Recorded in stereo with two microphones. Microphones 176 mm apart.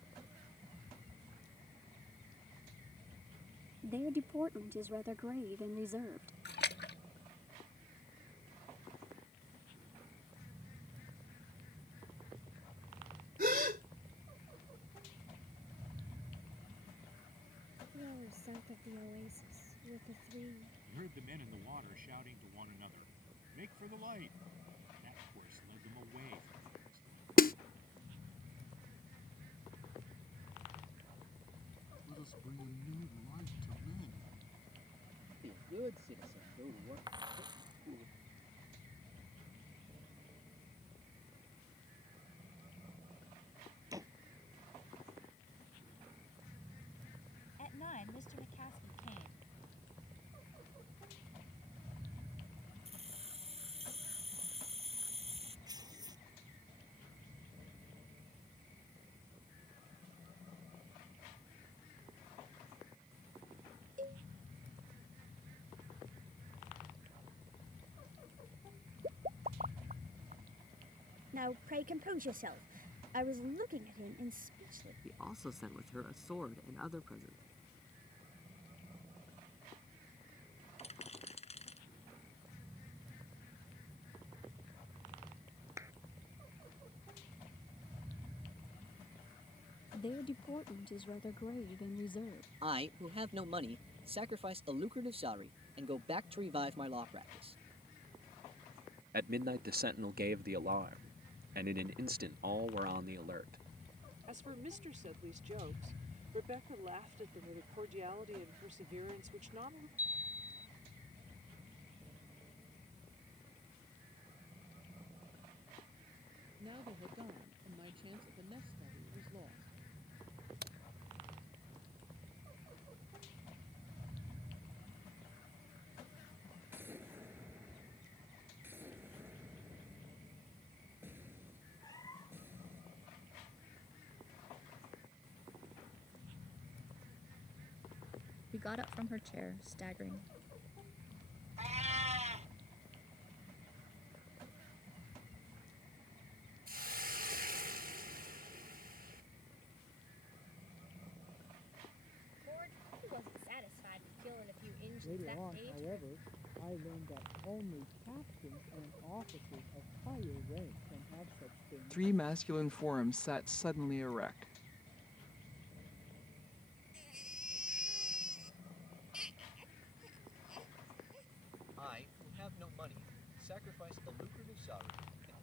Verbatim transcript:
Their deportment is rather grave and reserved. South of the oasis, with the three. We heard the men in the water shouting to one another, "Make for the light!" That course led them away from the Let us bring a new light to men. Be a good citizen, go to work. Mister McCaskey came. Now, pray compose yourself. I was looking at him and speechless. He also sent with her a sword and other presents. Their deportment is rather grave and reserved. I, who have no money, sacrifice a lucrative salary and go back to revive my law practice. At midnight, the sentinel gave the alarm, and in an instant all were on the alert. As for Mister Sedley's jokes, Rebecca laughed at them with a cordiality and perseverance which not only... Now they were gone, and my chance at the next study was lost. He got up from her chair, staggering. Lord, he wasn't satisfied with killing a few Injuns that on, age. However, I learned that only captains and officers of higher rank can have such things. Three masculine forms sat suddenly erect. I, who have no money, sacrifice a lucrative salary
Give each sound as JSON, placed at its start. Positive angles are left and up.
{"t": 3.8, "sound": "a woman speaking", "side_deg": -15}
{"t": 6.5, "sound": "a splash", "side_deg": 80}
{"t": 13.4, "sound": "a gasp", "side_deg": -60}
{"t": 17.9, "sound": "a woman speaking", "side_deg": -40}
{"t": 20.9, "sound": "a man speaking", "side_deg": -55}
{"t": 27.4, "sound": "a snare drum", "side_deg": 60}
{"t": 32.1, "sound": "a man speaking", "side_deg": 30}
{"t": 35.4, "sound": "a man speaking", "side_deg": -35}
{"t": 37.1, "sound": "a dropped coin", "side_deg": -25}
{"t": 43.9, "sound": "a door slam", "side_deg": -20}
{"t": 47.6, "sound": "a woman speaking", "side_deg": 50}
{"t": 52.9, "sound": "keys jangling", "side_deg": -35}
{"t": 55.7, "sound": "tearing paper", "side_deg": -25}
{"t": 64.0, "sound": "a cowbell", "side_deg": -50}
{"t": 69.0, "sound": "a pop", "side_deg": -50}
{"t": 71.3, "sound": "a woman speaking", "side_deg": -55}
{"t": 75.0, "sound": "a man speaking", "side_deg": 0}
{"t": 80.8, "sound": "a rattle", "side_deg": 40}
{"t": 85.8, "sound": "a clap", "side_deg": -15}
{"t": 89.9, "sound": "a woman speaking", "side_deg": 30}
{"t": 92.6, "sound": "a man speaking", "side_deg": -35}
{"t": 99.1, "sound": "a man speaking", "side_deg": -65}
{"t": 104.3, "sound": "a woman speaking", "side_deg": -45}
{"t": 110.0, "sound": "a chime", "side_deg": -10}
{"t": 116.6, "sound": "a woman speaking", "side_deg": -30}
{"t": 120.6, "sound": "a crack", "side_deg": -70}
{"t": 126.7, "sound": "an explosion", "side_deg": -10}
{"t": 131.8, "sound": "a cat meowing", "side_deg": 20}
{"t": 138.5, "sound": "a woman speaking", "side_deg": 0}
{"t": 141.6, "sound": "a cat meowing", "side_deg": -40}
{"t": 146.7, "sound": "a hiss", "side_deg": -60}
{"t": 152.5, "sound": "a woman speaking", "side_deg": -60}
{"t": 155.0, "sound": "a woman speaking", "side_deg": 10}
{"t": 161.9, "sound": "a woman speaking", "side_deg": 5}
{"t": 166.9, "sound": "a baby crying", "side_deg": -5}
{"t": 171.8, "sound": "a man speaking", "side_deg": -5}